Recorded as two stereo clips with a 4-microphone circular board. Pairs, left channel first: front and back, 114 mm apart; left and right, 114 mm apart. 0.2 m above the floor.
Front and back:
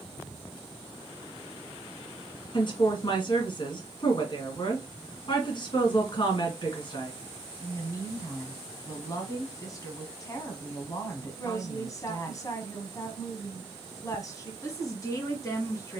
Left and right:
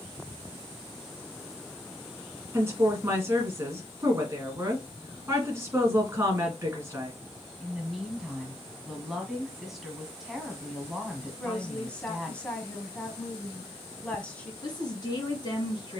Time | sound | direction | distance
2.5 | a woman speaking | 30° right | 1.8 m
7.6 | a woman speaking | 5° right | 1.1 m
11.4 | a woman speaking | 20° left | 1.3 m
14.6 | a woman speaking | 50° left | 1.6 m